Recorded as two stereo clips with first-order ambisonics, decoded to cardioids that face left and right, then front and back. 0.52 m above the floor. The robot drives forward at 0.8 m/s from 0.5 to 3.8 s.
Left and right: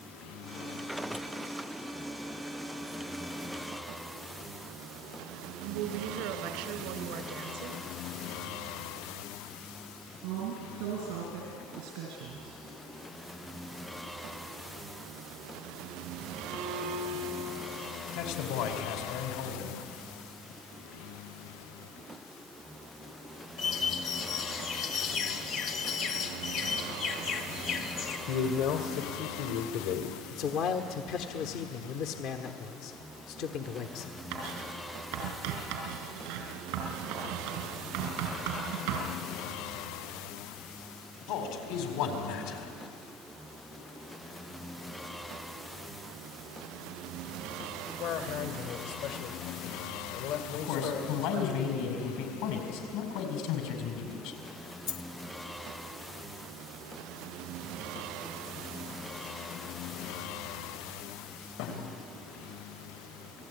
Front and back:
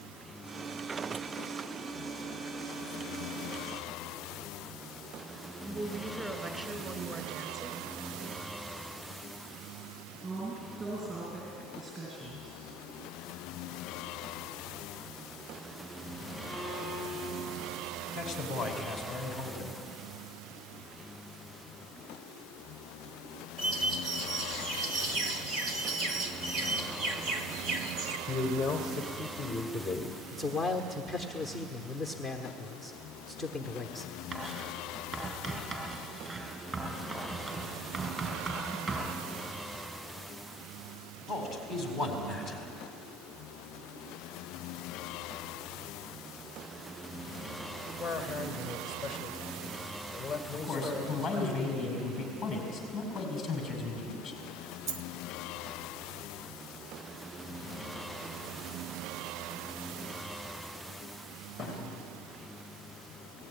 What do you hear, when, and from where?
5.6 s a woman speaking: 100° right, 2.0 m
10.2 s a woman speaking: 110° right, 4 m
16.4 s a violin: 150° right, 4 m
18.1 s a man speaking: 90° left, 3.5 m
23.6 s a bird: 135° left, 1.8 m
28.3 s a man speaking: 75° left, 1.6 m
30.3 s a man speaking: 90° left, 1.2 m
34.3 s writing: 110° right, 4 m
41.3 s a man speaking: 100° left, 4 m
48.0 s a man speaking: 90° left, 2.5 m
50.5 s a man speaking: 80° left, 5 m
54.9 s a dropped coin: 140° left, 1.0 m
61.6 s a thud: 90° left, 9 m